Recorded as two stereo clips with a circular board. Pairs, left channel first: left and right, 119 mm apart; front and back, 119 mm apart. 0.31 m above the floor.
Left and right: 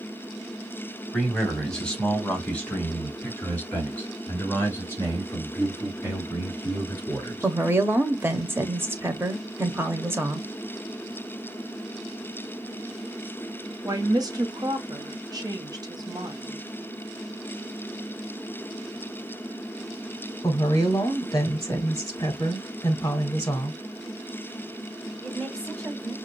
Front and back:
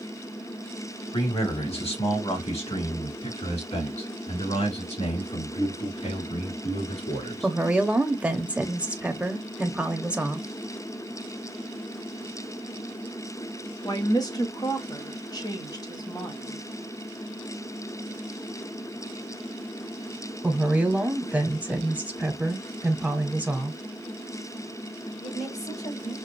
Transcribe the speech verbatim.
Green River is a small rocky stream with picturesque banks and derives its name from the beautiful pale green hue of its waters. "Well, hurry along then," said Missus Pepper, and Polly was off. Why, Mister Crawford changed his mind. "Well, hurry along then," said Missus Pepper, and Polly was off.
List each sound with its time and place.
1.1 s a man speaking: 5° left, 2.0 m; by 7.5 s 25° left, 5 m
7.4 s a woman speaking: 120° right, 0.9 m
13.8 s a woman speaking: 45° right, 1.3 m
20.4 s a woman speaking: 110° left, 1.0 m
25.2 s a woman speaking: 10° left, 4 m